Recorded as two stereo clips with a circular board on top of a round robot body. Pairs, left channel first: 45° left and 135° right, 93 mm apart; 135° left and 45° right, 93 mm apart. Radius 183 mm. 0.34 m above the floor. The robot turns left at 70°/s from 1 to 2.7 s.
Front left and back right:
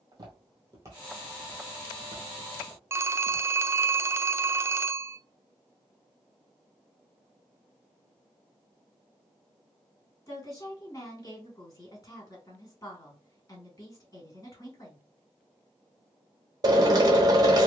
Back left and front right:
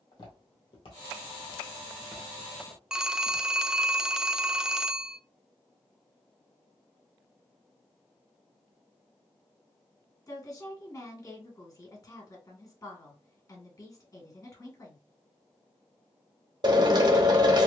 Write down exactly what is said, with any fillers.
So the Shaggy Man gave the Woozy a tablet from his bottle, and the beast ate it in a twinkling.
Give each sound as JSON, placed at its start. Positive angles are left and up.
{"t": 0.1, "sound": "footsteps", "azimuth_deg": 180, "distance_m": 1.2}
{"t": 2.9, "sound": "a phone ringing", "azimuth_deg": -120, "distance_m": 0.5}
{"t": 10.3, "sound": "a woman speaking", "azimuth_deg": 85, "distance_m": 2.5}
{"t": 16.6, "sound": "a drill", "azimuth_deg": -90, "distance_m": 0.9}